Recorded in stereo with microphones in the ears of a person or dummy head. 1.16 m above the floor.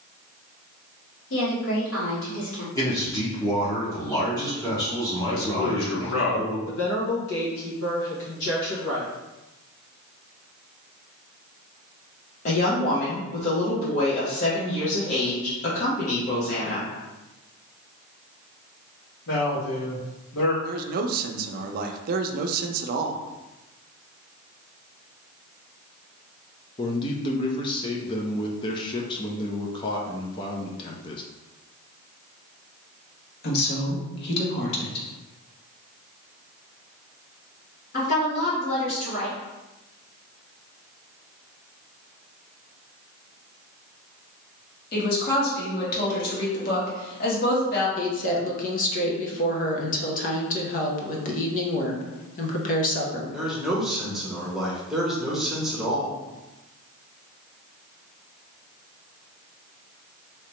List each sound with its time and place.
1.3 s a woman speaking: 85° left, 2.0 m
2.8 s a man speaking: 15° left (ahead or behind), 0.8 m
5.2 s a man speaking: 80° left, 1.4 m
6.7 s a woman speaking: 65° left (ahead or behind), 1.1 m
12.4 s a woman speaking: 40° left (ahead or behind), 1.1 m
19.3 s a man speaking: 75° left (ahead or behind), 1.6 m
20.6 s a man speaking: 55° right (ahead or behind), 0.6 m
26.8 s a man speaking: 20° left (ahead or behind), 0.6 m
33.4 s a woman speaking: 60° left (ahead or behind), 1.2 m
37.9 s a woman speaking: 45° left (ahead or behind), 1.1 m
44.9 s a woman speaking: 55° left (ahead or behind), 1.8 m
48.0 s a woman speaking: 40° left (ahead or behind), 0.8 m
53.3 s a man speaking: 5° right (ahead or behind), 0.9 m